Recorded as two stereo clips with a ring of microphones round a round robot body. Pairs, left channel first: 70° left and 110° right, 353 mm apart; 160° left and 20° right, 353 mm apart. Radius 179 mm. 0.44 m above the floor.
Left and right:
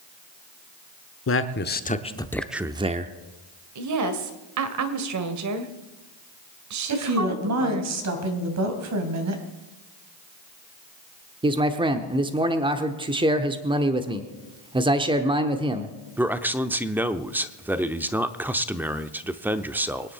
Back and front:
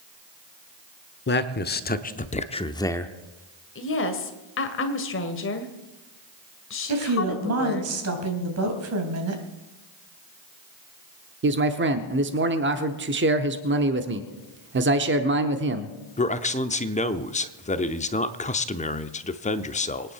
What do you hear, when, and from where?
1.3 s a man speaking: 105° left, 1.1 m; by 3.1 s 120° right, 0.8 m
3.8 s a woman speaking: 150° right, 1.9 m
6.9 s a woman speaking: 70° right, 3 m
11.4 s a man speaking: 45° right, 0.9 m
16.2 s a man speaking: 170° left, 0.7 m